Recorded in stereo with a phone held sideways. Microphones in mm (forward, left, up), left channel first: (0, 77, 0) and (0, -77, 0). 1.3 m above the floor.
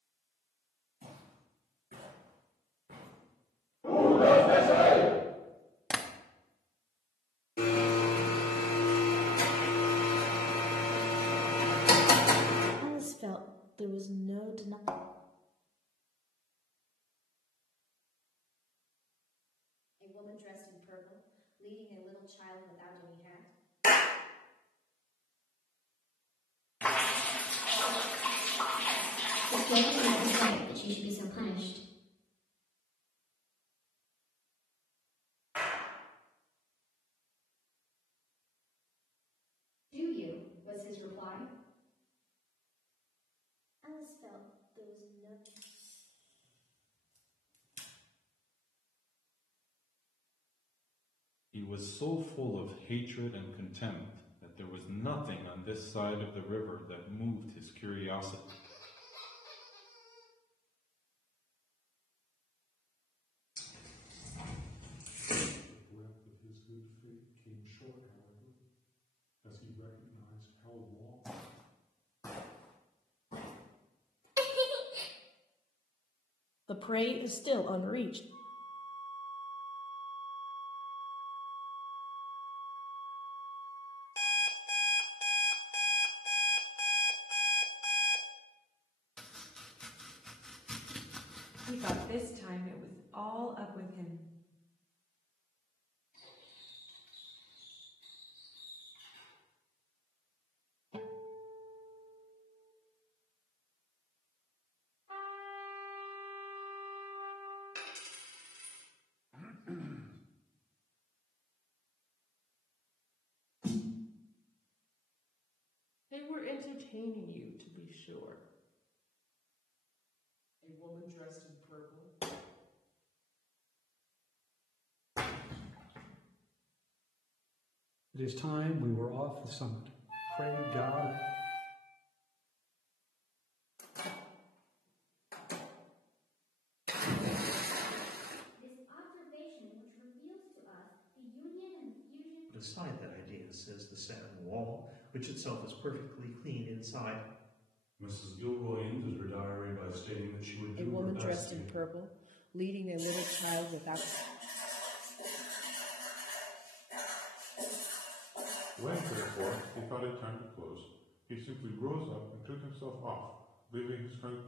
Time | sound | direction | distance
1.0 | footsteps | 70° right (ahead or behind) | 5 m
3.8 | a shout | 40° left (ahead or behind) | 2 m
5.9 | tapping | 5° left (ahead or behind) | 0.9 m
7.6 | a blender | 80° left | 2.0 m
12.8 | a woman speaking | 40° right (ahead or behind) | 0.7 m
14.9 | a thud | 25° right (ahead or behind) | 0.9 m
20.0 | a woman speaking | 70° left (ahead or behind) | 2.5 m
23.8 | a clap | 60° left (ahead or behind) | 1.0 m
26.8 | dripping | 10° left (ahead or behind) | 0.5 m
29.5 | a woman speaking | 85° left | 2.5 m
35.5 | a clap | 10° right (ahead or behind) | 2.5 m
39.9 | a woman speaking | 80° left | 5 m
43.8 | a woman speaking | 30° right (ahead or behind) | 3 m
45.5 | tape being pulled | 55° right (ahead or behind) | 2.5 m
51.5 | a man speaking | 55° left (ahead or behind) | 1.0 m
58.5 | a squeak | 25° left (ahead or behind) | 3.5 m
63.6 | tearing paper | 60° left (ahead or behind) | 2.5 m
65.7 | a man speaking | 50° left (ahead or behind) | 3.5 m
71.2 | footsteps | centre (ahead or behind) | 3 m
74.4 | a giggle | 20° right (ahead or behind) | 1.2 m
76.7 | a woman speaking | 35° left (ahead or behind) | 0.6 m
78.3 | a flute | 55° left (ahead or behind) | 6 m
84.2 | an alarm clock | 20° left (ahead or behind) | 1.2 m
89.2 | chopping | 5° left (ahead or behind) | 0.8 m
91.7 | a woman speaking | 15° right (ahead or behind) | 1.9 m
96.1 | cutlery clinking | 80° left | 4 m
100.9 | a guitar | 45° right (ahead or behind) | 0.6 m
105.1 | a trumpet | 45° right (ahead or behind) | 1.7 m
107.8 | a dropped coin | 65° right (ahead or behind) | 2.5 m
109.3 | throat clearing | 10° right (ahead or behind) | 0.8 m
113.6 | a snare drum | 15° right (ahead or behind) | 1.2 m
116.1 | a woman speaking | 55° left (ahead or behind) | 1.0 m
120.6 | a woman speaking | 45° left (ahead or behind) | 2.5 m
122.2 | a gunshot | 45° left (ahead or behind) | 0.9 m
125.2 | a splash | 20° right (ahead or behind) | 1.9 m
128.1 | a man speaking | 35° right (ahead or behind) | 0.7 m
130.1 | a flute | 35° left (ahead or behind) | 0.9 m
133.8 | a microwave | 75° left (ahead or behind) | 1.1 m
136.9 | a splash | 90° right | 0.8 m
138.6 | a woman speaking | 85° left | 3.5 m
142.5 | a man speaking | 85° right | 1.7 m
148.0 | a man speaking | 60° right (ahead or behind) | 4 m
150.8 | a woman speaking | 55° right (ahead or behind) | 0.5 m
153.0 | writing | 85° left | 5.5 m
158.8 | a man speaking | 30° right (ahead or behind) | 1.1 m